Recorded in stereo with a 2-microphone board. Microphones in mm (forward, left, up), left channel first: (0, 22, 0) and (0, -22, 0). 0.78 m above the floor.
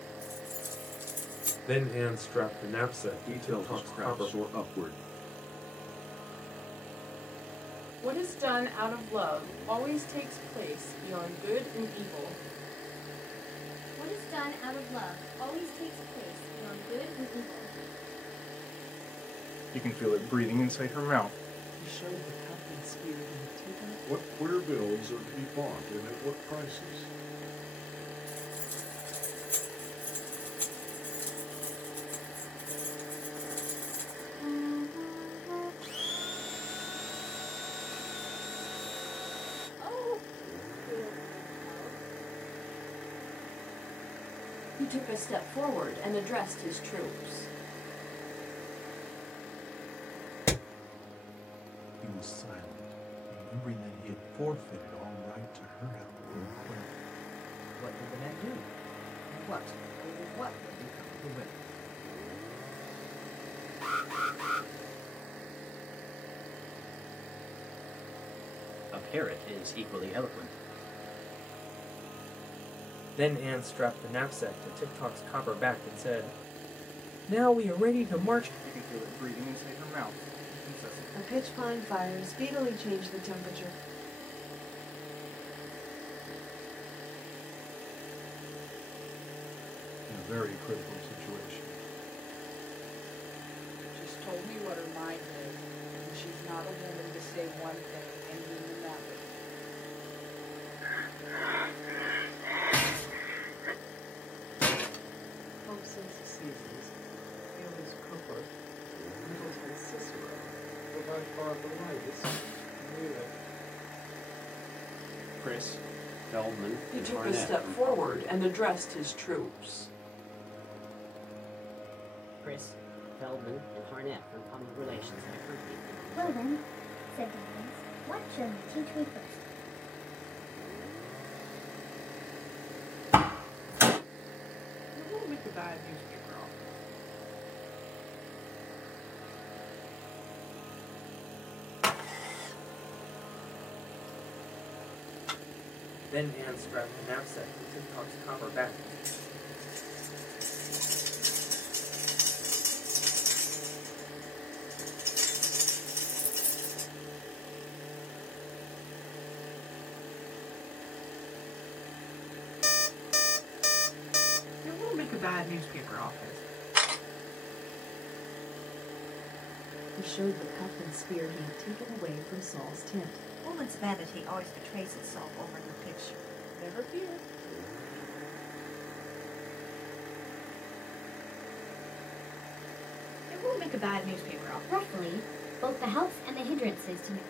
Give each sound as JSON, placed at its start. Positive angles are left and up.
{"t": 0.2, "sound": "keys jangling", "side_deg": -85, "distance_m": 1.0}
{"t": 1.7, "sound": "a man speaking", "side_deg": 15, "distance_m": 0.9}
{"t": 3.3, "sound": "a man speaking", "side_deg": -20, "distance_m": 1.4}
{"t": 8.0, "sound": "a woman speaking", "side_deg": -65, "distance_m": 0.9}
{"t": 14.0, "sound": "a woman speaking", "side_deg": 50, "distance_m": 1.3}
{"t": 19.7, "sound": "a man speaking", "side_deg": 25, "distance_m": 0.5}
{"t": 21.8, "sound": "a woman speaking", "side_deg": 20, "distance_m": 0.8}
{"t": 24.1, "sound": "a man speaking", "side_deg": -30, "distance_m": 0.9}
{"t": 28.3, "sound": "keys jangling", "side_deg": 55, "distance_m": 1.3}
{"t": 34.4, "sound": "a flute", "side_deg": -15, "distance_m": 0.8}
{"t": 35.8, "sound": "a blender", "side_deg": 10, "distance_m": 0.7}
{"t": 39.8, "sound": "a woman speaking", "side_deg": 60, "distance_m": 1.6}
{"t": 44.8, "sound": "a woman speaking", "side_deg": 50, "distance_m": 1.5}
{"t": 50.5, "sound": "hammering", "side_deg": 75, "distance_m": 1.8}
{"t": 52.0, "sound": "a man speaking", "side_deg": 20, "distance_m": 0.8}
{"t": 57.8, "sound": "a man speaking", "side_deg": 30, "distance_m": 0.8}
{"t": 63.8, "sound": "an alarm", "side_deg": 10, "distance_m": 1.4}
{"t": 68.9, "sound": "a man speaking", "side_deg": -30, "distance_m": 0.5}
{"t": 73.2, "sound": "a man speaking", "side_deg": 0, "distance_m": 0.7}
{"t": 78.7, "sound": "a man speaking", "side_deg": -40, "distance_m": 0.6}
{"t": 81.1, "sound": "a woman speaking", "side_deg": -20, "distance_m": 1.2}
{"t": 90.1, "sound": "a man speaking", "side_deg": 10, "distance_m": 0.6}
{"t": 93.9, "sound": "a woman speaking", "side_deg": 15, "distance_m": 1.6}
{"t": 100.8, "sound": "breathing", "side_deg": -70, "distance_m": 0.5}
{"t": 102.7, "sound": "a rattle", "side_deg": 35, "distance_m": 0.6}
{"t": 105.6, "sound": "a woman speaking", "side_deg": 50, "distance_m": 1.7}
{"t": 112.2, "sound": "a snare drum", "side_deg": 30, "distance_m": 0.5}
{"t": 115.4, "sound": "a man speaking", "side_deg": -30, "distance_m": 0.8}
{"t": 116.9, "sound": "a woman speaking", "side_deg": 65, "distance_m": 1.8}
{"t": 122.4, "sound": "a man speaking", "side_deg": -35, "distance_m": 0.6}
{"t": 126.2, "sound": "a woman speaking", "side_deg": 40, "distance_m": 1.6}
{"t": 133.1, "sound": "a door slam", "side_deg": -75, "distance_m": 1.0}
{"t": 134.9, "sound": "a woman speaking", "side_deg": -30, "distance_m": 1.0}
{"t": 141.8, "sound": "a crack", "side_deg": 0, "distance_m": 1.2}
{"t": 146.1, "sound": "a man speaking", "side_deg": 55, "distance_m": 1.3}
{"t": 149.1, "sound": "cutlery clinking", "side_deg": -80, "distance_m": 0.9}
{"t": 155.9, "sound": "a dropped coin", "side_deg": 45, "distance_m": 0.8}
{"t": 162.6, "sound": "an alarm clock", "side_deg": -15, "distance_m": 0.6}
{"t": 164.6, "sound": "a woman speaking", "side_deg": 65, "distance_m": 2.0}
{"t": 166.8, "sound": "a camera shutter", "side_deg": -30, "distance_m": 1.0}
{"t": 170.0, "sound": "a woman speaking", "side_deg": -20, "distance_m": 0.8}
{"t": 173.4, "sound": "a woman speaking", "side_deg": 25, "distance_m": 1.0}
{"t": 176.6, "sound": "a woman speaking", "side_deg": 75, "distance_m": 1.2}
{"t": 183.3, "sound": "a woman speaking", "side_deg": -5, "distance_m": 1.2}
{"t": 184.7, "sound": "a woman speaking", "side_deg": -40, "distance_m": 1.0}